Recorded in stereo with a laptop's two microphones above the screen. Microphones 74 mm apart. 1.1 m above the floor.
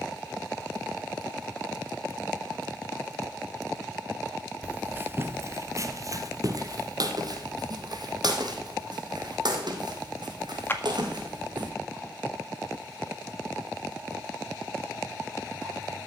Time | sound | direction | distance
4.6 | footsteps | 20° right (ahead or behind) | 1.1 m
10.7 | a clap | 30° left (ahead or behind) | 1.7 m